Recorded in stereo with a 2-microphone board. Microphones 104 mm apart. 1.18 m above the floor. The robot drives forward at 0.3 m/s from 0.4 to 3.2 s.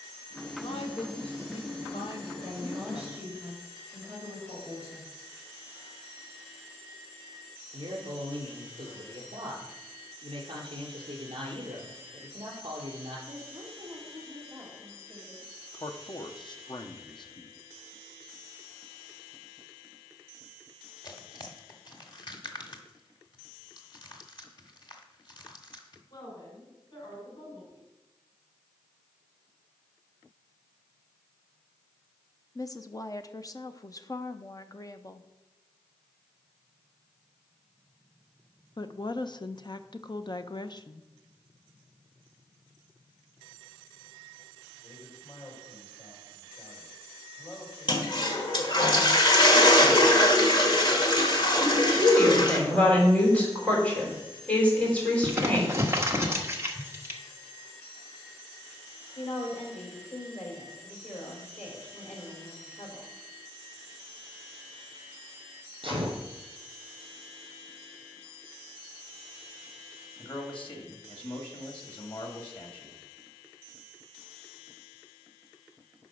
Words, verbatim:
Hi, this is fine. Então, nós, tipo, em casa we call otis. You're only means the glory of God. You may conscientiously deny either of them, but you cannot call your denial. There's one thing I didn't make out when you stated. Carthoris sprang to his feet. Well then, there are the bumblebees. Missus Wyatt herself was far more agreeable. But what a syntactical digression. David smiled to himself and shouted, "Hello, Peter." The peculiar thing about a newt's courtship is its restraint. He'd always envied the cool readiness of the hero on stage when anyone was in trouble. The girl was sitting as motionless as a marble statue.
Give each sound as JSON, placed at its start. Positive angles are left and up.
{"t": 0.6, "sound": "a woman speaking", "side_deg": 70, "distance_m": 1.6}
{"t": 2.4, "sound": "a woman speaking", "side_deg": -10, "distance_m": 5.0}
{"t": 7.7, "sound": "a man speaking", "side_deg": -55, "distance_m": 3.5}
{"t": 13.3, "sound": "a woman speaking", "side_deg": -20, "distance_m": 2.0}
{"t": 15.7, "sound": "a man speaking", "side_deg": 45, "distance_m": 0.8}
{"t": 21.0, "sound": "tearing paper", "side_deg": 50, "distance_m": 1.4}
{"t": 26.1, "sound": "a woman speaking", "side_deg": 55, "distance_m": 5.0}
{"t": 32.5, "sound": "a woman speaking", "side_deg": 35, "distance_m": 0.6}
{"t": 38.8, "sound": "a woman speaking", "side_deg": 45, "distance_m": 0.6}
{"t": 44.8, "sound": "a man speaking", "side_deg": 60, "distance_m": 4.5}
{"t": 47.9, "sound": "a toilet flushing", "side_deg": 50, "distance_m": 1.6}
{"t": 51.6, "sound": "a woman speaking", "side_deg": 15, "distance_m": 4.5}
{"t": 55.2, "sound": "crumpling", "side_deg": -25, "distance_m": 1.3}
{"t": 59.1, "sound": "a woman speaking", "side_deg": 75, "distance_m": 4.5}
{"t": 65.8, "sound": "a gunshot", "side_deg": -55, "distance_m": 5.0}
{"t": 70.2, "sound": "a man speaking", "side_deg": 50, "distance_m": 1.9}